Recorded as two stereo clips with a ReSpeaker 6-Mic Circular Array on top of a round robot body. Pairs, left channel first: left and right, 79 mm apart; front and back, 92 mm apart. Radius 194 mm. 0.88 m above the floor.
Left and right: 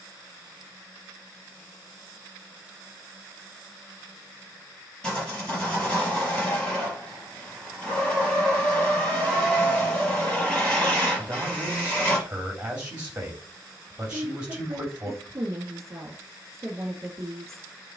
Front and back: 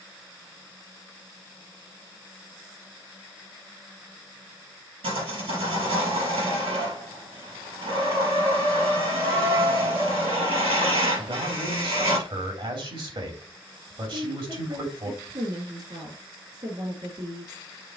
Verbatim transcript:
God warned her as she spake, but she was too quick for... Explain yourself, said one of the thieves.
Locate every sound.
5.0 s sawing: 170° left, 5 m
11.2 s a man speaking: 165° right, 3 m
14.1 s a woman speaking: 145° right, 2 m